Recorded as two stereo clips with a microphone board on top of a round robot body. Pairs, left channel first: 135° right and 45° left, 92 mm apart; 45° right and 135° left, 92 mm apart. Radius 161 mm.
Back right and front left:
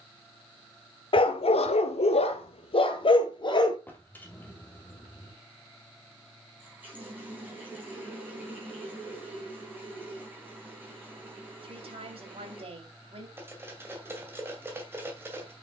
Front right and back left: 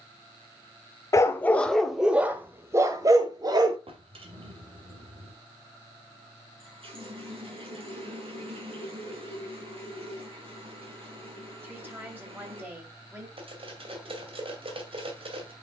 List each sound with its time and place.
1.1 s a dog barking: 105° right, 0.9 m; by 3.8 s straight behind, 1.9 m
3.9 s a drawer: 155° left, 2.5 m
6.6 s a running tap: 115° left, 4 m
11.6 s a woman speaking: 65° left, 3.5 m
13.4 s cutlery clinking: 110° left, 2 m